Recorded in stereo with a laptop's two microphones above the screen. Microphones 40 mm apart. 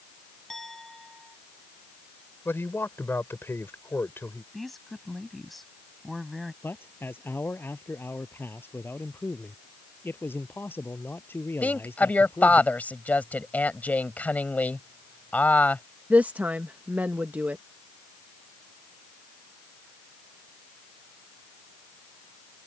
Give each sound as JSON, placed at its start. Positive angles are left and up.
{"t": 0.5, "sound": "a clink", "side_deg": 5}
{"t": 2.5, "sound": "a man speaking", "side_deg": 80}
{"t": 4.5, "sound": "a woman speaking", "side_deg": 5}
{"t": 6.6, "sound": "a man speaking", "side_deg": 65}
{"t": 11.6, "sound": "a woman speaking", "side_deg": 40}
{"t": 16.1, "sound": "a woman speaking", "side_deg": -40}